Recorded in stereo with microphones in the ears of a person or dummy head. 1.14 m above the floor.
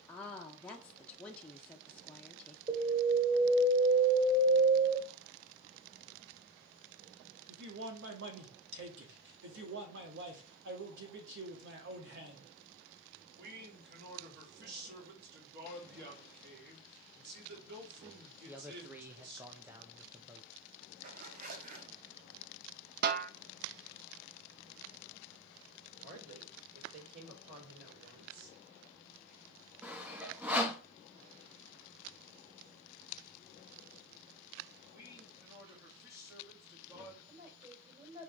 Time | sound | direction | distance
0.1 | a woman speaking | 5° left (ahead or behind) | 0.9 m
2.7 | an alarm | 40° right (ahead or behind) | 3.5 m
7.5 | a man speaking | 60° right (ahead or behind) | 2 m
13.4 | a man speaking | 60° right (ahead or behind) | 3.5 m
18.4 | a man speaking | 10° right (ahead or behind) | 0.8 m
21.0 | a zipper | 45° right (ahead or behind) | 1.2 m
23.0 | a snare drum | 55° right (ahead or behind) | 0.8 m
26.0 | a woman speaking | 60° right (ahead or behind) | 4 m
29.8 | sawing | 5° right (ahead or behind) | 1.0 m
34.9 | a man speaking | 15° right (ahead or behind) | 2.5 m
37.3 | a woman speaking | 15° right (ahead or behind) | 3 m